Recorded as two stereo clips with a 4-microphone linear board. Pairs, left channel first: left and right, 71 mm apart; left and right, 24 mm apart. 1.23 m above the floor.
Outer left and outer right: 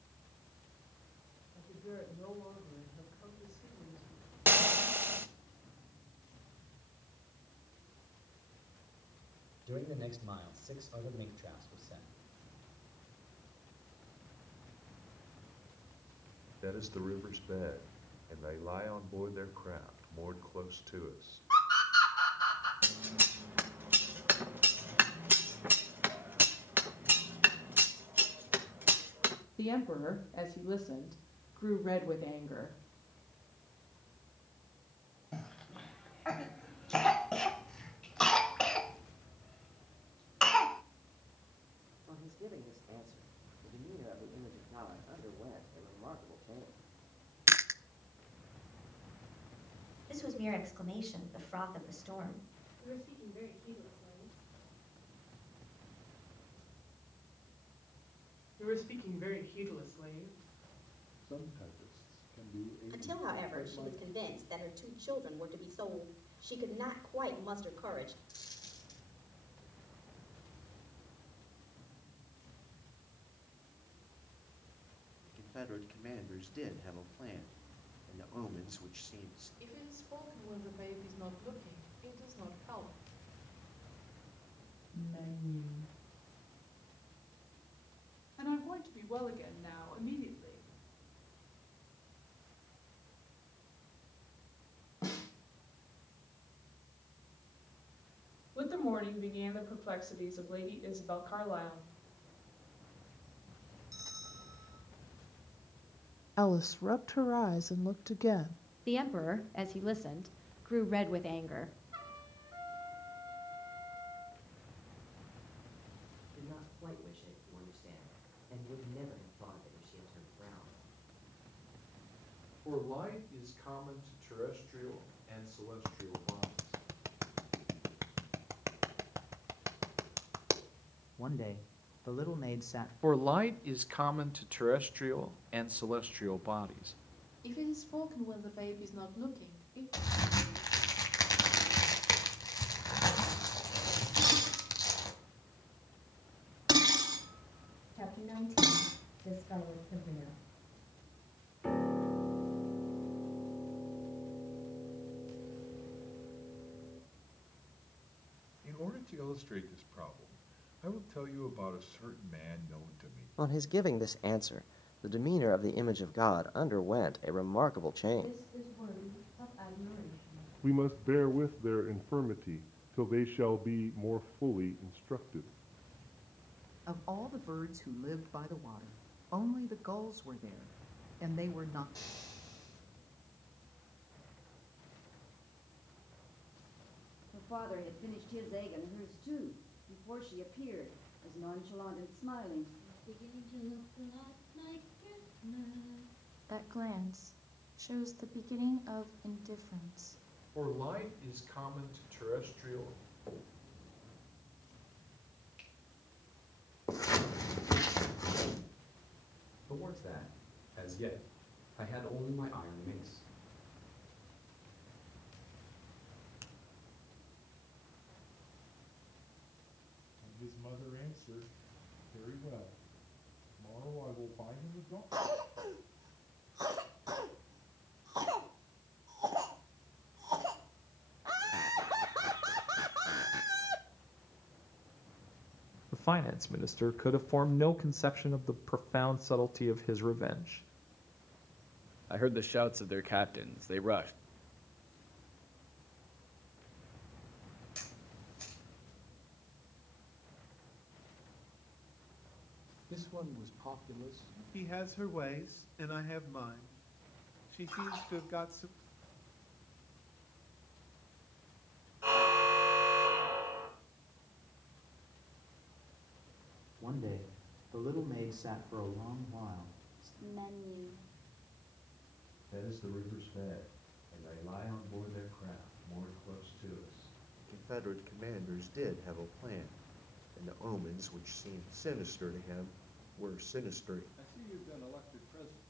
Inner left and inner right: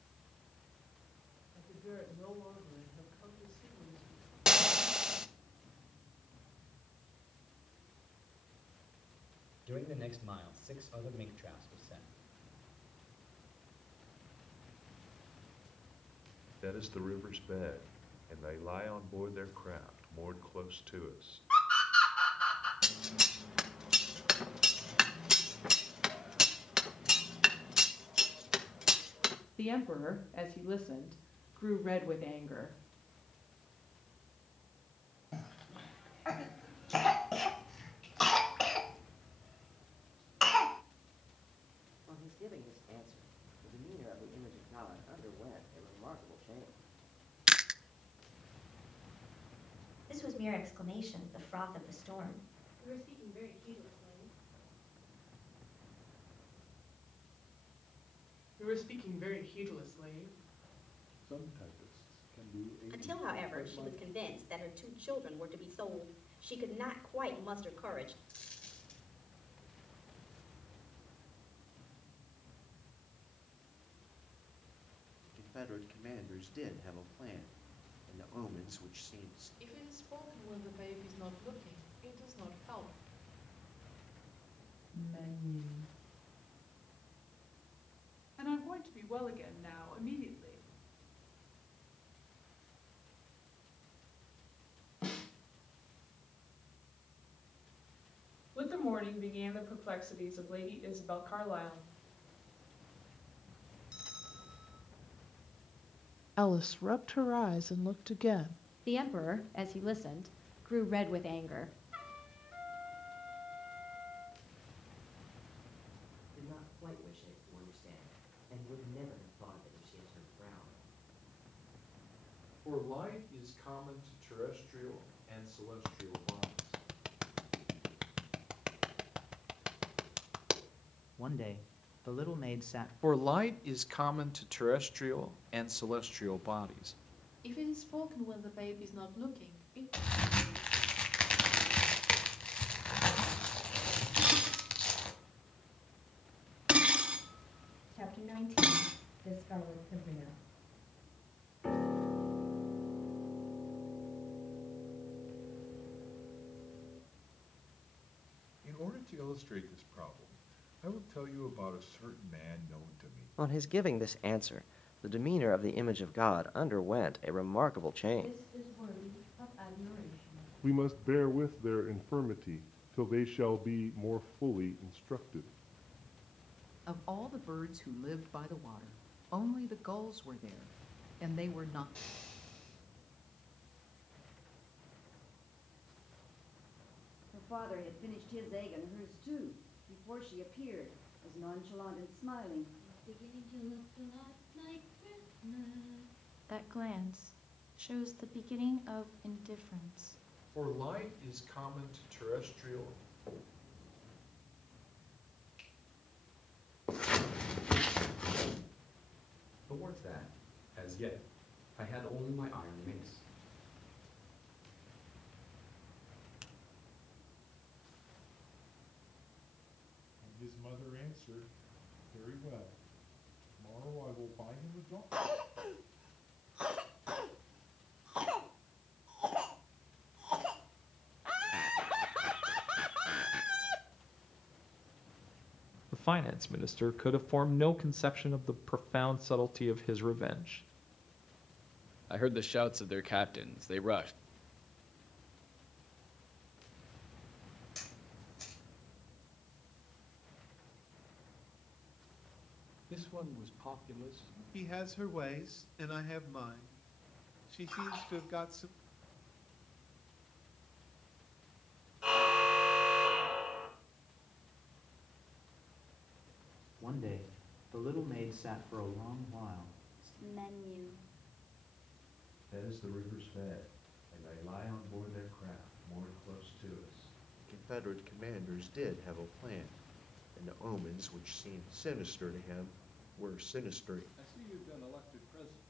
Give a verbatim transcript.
I could bear it no longer and have come to see you, Mister During the next mile, six other mink traps were set. That is the river's bed, and they lie on board their craft, moored close to us. The Emperor, as he listened, grew red with anger. While he's giving his answer, the demeanor of the image of God underwent a remarkable change. This was mere exclamation, the froth of the storm. You were speaking very heedlessly. You were speaking very heedlessly. Some typists can be Until, however, she was convinced that her two children were to be sold, she could not quite muster courage. The Confederate commanders did have a plan, and the omens which seemed... If it is spoken when the babe is not looking, it does not help. Menu. And I'm going to be well again now, immediately. With the morning began the perplexities of Lady Isabel Carlyle. Alice rubbed her eyes and looked again. The Emperor, as he listened, grew red with anger. Did not quite wish it, you understand, and would never have thought of it if she had turned brown. For light is common to terrestrial and celestial bodies. One day, the little maid sat... For light is common to terrestrial and celestial bodies. If it is spoken when the babe is not looking, it... Chapter nineteen, The Scarlet Pimpernel. In order to illustrate this problem, I will tell you about a certain man known to me. On his giving this answer, the demeanor of the image of God underwent a remarkable change. This is worthy of admiration. We must bear with their infirmity till they shall be more fully instructed. Of all the birds who lived by the water, only the gulls were there, and they were not. Her father had finished his egg and hers too, before she appeared, as nonchalant and smiling. It's beginning to look a lot like Christmas. That glance shows the beginning of indifference. For light is common to terrestrial. But what's that? As yet, I had only my iron mace. And his mother answered, very well. Tomorrow I will buy him a dog. The finance minister could have formed no conception of the profound subtlety of his revenge. I heard the shouts of their captains. They rushed. This one was populous. He has her ways, and I have mine. She seems to have got some... One day, the little maid sat for a long while. Menu. That is the river's bed, and they lie on board their craft, moored close to us. The Confederate commanders did have a plan, and the omens which seemed sinister to him were sinister. I see you've been elected president.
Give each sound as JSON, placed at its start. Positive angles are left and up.
{"t": 1.5, "sound": "a woman speaking", "side_deg": 50, "distance_m": 4.5}
{"t": 4.5, "sound": "frying", "side_deg": -30, "distance_m": 1.4}
{"t": 9.7, "sound": "a man speaking", "side_deg": -80, "distance_m": 4.5}
{"t": 16.6, "sound": "a man speaking", "side_deg": -55, "distance_m": 1.8}
{"t": 21.5, "sound": "a scream", "side_deg": 75, "distance_m": 6.5}
{"t": 22.8, "sound": "scissors", "side_deg": -30, "distance_m": 1.4}
{"t": 29.6, "sound": "a woman speaking", "side_deg": 70, "distance_m": 2.5}
{"t": 35.3, "sound": "a cough", "side_deg": 10, "distance_m": 0.8}
{"t": 42.1, "sound": "a man speaking", "side_deg": -50, "distance_m": 2.5}
{"t": 47.5, "sound": "chewing", "side_deg": -40, "distance_m": 0.6}
{"t": 50.1, "sound": "a woman speaking", "side_deg": 0, "distance_m": 6.0}
{"t": 52.8, "sound": "a woman speaking", "side_deg": 50, "distance_m": 6.0}
{"t": 58.6, "sound": "a woman speaking", "side_deg": 40, "distance_m": 6.0}
{"t": 61.2, "sound": "a man speaking", "side_deg": 75, "distance_m": 3.0}
{"t": 62.9, "sound": "a woman speaking", "side_deg": -75, "distance_m": 4.5}
{"t": 68.3, "sound": "a dropped coin", "side_deg": 75, "distance_m": 2.5}
{"t": 75.3, "sound": "a man speaking", "side_deg": 10, "distance_m": 2.5}
{"t": 79.6, "sound": "a woman speaking", "side_deg": -30, "distance_m": 5.5}
{"t": 84.9, "sound": "a woman speaking", "side_deg": 80, "distance_m": 7.5}
{"t": 88.4, "sound": "a woman speaking", "side_deg": 70, "distance_m": 4.0}
{"t": 95.0, "sound": "a snare drum", "side_deg": 55, "distance_m": 5.0}
{"t": 98.5, "sound": "a woman speaking", "side_deg": 85, "distance_m": 5.5}
{"t": 103.9, "sound": "a bell", "side_deg": -50, "distance_m": 3.0}
{"t": 106.4, "sound": "a woman speaking", "side_deg": 50, "distance_m": 0.7}
{"t": 108.9, "sound": "a woman speaking", "side_deg": 5, "distance_m": 1.1}
{"t": 111.9, "sound": "a trumpet", "side_deg": -80, "distance_m": 3.5}
{"t": 116.3, "sound": "a man speaking", "side_deg": -10, "distance_m": 5.0}
{"t": 122.7, "sound": "a man speaking", "side_deg": -5, "distance_m": 5.5}
{"t": 125.8, "sound": "a clap", "side_deg": -45, "distance_m": 0.8}
{"t": 131.2, "sound": "a man speaking", "side_deg": 50, "distance_m": 1.4}
{"t": 133.0, "sound": "a man speaking", "side_deg": -20, "distance_m": 0.9}
{"t": 137.4, "sound": "a woman speaking", "side_deg": 55, "distance_m": 3.5}
{"t": 139.9, "sound": "a crack", "side_deg": 65, "distance_m": 2.0}
{"t": 144.2, "sound": "dishes clattering", "side_deg": -80, "distance_m": 3.0}
{"t": 147.9, "sound": "a woman speaking", "side_deg": 50, "distance_m": 8.5}
{"t": 151.6, "sound": "a piano", "side_deg": 10, "distance_m": 1.8}
{"t": 158.6, "sound": "a man speaking", "side_deg": -5, "distance_m": 1.9}
{"t": 163.4, "sound": "a man speaking", "side_deg": 70, "distance_m": 0.5}
{"t": 168.2, "sound": "a woman speaking", "side_deg": 75, "distance_m": 6.5}
{"t": 170.6, "sound": "a man speaking", "side_deg": -30, "distance_m": 0.7}
{"t": 176.9, "sound": "a woman speaking", "side_deg": -45, "distance_m": 1.4}
{"t": 181.9, "sound": "frying", "side_deg": 70, "distance_m": 7.5}
{"t": 187.3, "sound": "a woman speaking", "side_deg": 80, "distance_m": 2.5}
{"t": 192.8, "sound": "singing", "side_deg": 75, "distance_m": 9.5}
{"t": 196.5, "sound": "a woman speaking", "side_deg": -55, "distance_m": 1.7}
{"t": 200.6, "sound": "a man speaking", "side_deg": -25, "distance_m": 5.5}
{"t": 203.3, "sound": "a finger snap", "side_deg": -10, "distance_m": 7.0}
{"t": 206.9, "sound": "scissors", "side_deg": 60, "distance_m": 2.5}
{"t": 209.7, "sound": "a man speaking", "side_deg": 75, "distance_m": 7.0}
{"t": 216.4, "sound": "a finger snap", "side_deg": -40, "distance_m": 1.6}
{"t": 220.2, "sound": "a man speaking", "side_deg": 50, "distance_m": 8.0}
{"t": 225.1, "sound": "a cough", "side_deg": -70, "distance_m": 1.4}
{"t": 231.2, "sound": "laughter", "side_deg": -65, "distance_m": 0.7}
{"t": 235.9, "sound": "a man speaking", "side_deg": 45, "distance_m": 0.8}
{"t": 242.1, "sound": "a man speaking", "side_deg": -35, "distance_m": 0.6}
{"t": 247.8, "sound": "a camera shutter", "side_deg": 15, "distance_m": 7.5}
{"t": 252.9, "sound": "a man speaking", "side_deg": -60, "distance_m": 1.6}
{"t": 254.5, "sound": "a man speaking", "side_deg": 30, "distance_m": 1.5}
{"t": 257.7, "sound": "a splash", "side_deg": 70, "distance_m": 9.0}
{"t": 262.0, "sound": "a car horn", "side_deg": -35, "distance_m": 6.0}
{"t": 266.8, "sound": "a man speaking", "side_deg": -80, "distance_m": 2.5}
{"t": 270.2, "sound": "a woman speaking", "side_deg": -75, "distance_m": 3.5}
{"t": 272.5, "sound": "a man speaking", "side_deg": 65, "distance_m": 6.5}
{"t": 277.4, "sound": "a man speaking", "side_deg": -45, "distance_m": 1.7}
{"t": 284.2, "sound": "a man speaking", "side_deg": 35, "distance_m": 2.5}